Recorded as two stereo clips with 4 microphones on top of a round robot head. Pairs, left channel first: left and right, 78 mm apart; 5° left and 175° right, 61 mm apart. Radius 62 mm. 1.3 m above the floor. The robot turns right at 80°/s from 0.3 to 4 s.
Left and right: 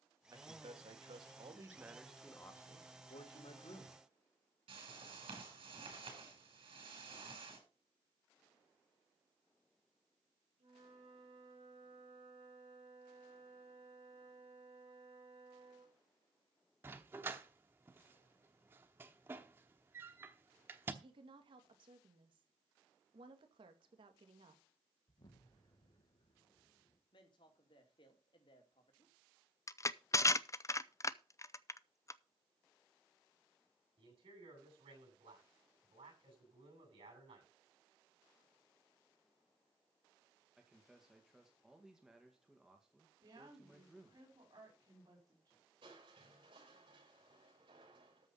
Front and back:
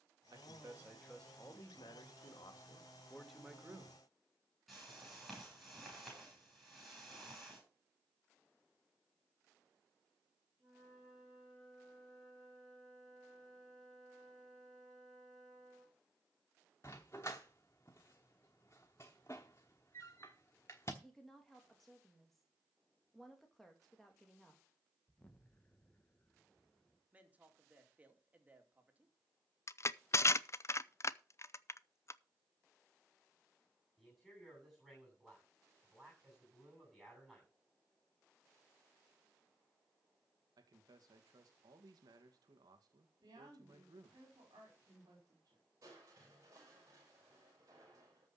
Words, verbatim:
I confess I trust all these matters to an oxen or to my groom. He could not help observing this. One of the clerks, without getting up. Men talk of their filth and their poverty. The interior of this ring was black, black as the gloom of the outer night. I confess I trust all these matters to an ostler or to my groom. Critical art in Buzzage.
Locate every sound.
0.3 s a man speaking: 145° right, 2.5 m; by 4.0 s 150° left, 2.5 m
4.7 s a whoosh: 85° right, 8 m
10.6 s a flute: 90° right, 6.5 m
16.8 s a dog barking: 45° right, 0.9 m
21.0 s a woman speaking: 80° right, 2.5 m
25.1 s an explosion: 70° left, 1.6 m
27.1 s a man speaking: 120° left, 3 m
29.7 s crushing: 40° left, 0.6 m
34.0 s a man speaking: 85° right, 8 m
40.6 s a man speaking: 175° right, 1.9 m
43.2 s a woman speaking: 135° right, 4.5 m
45.8 s crushing: 120° right, 6.5 m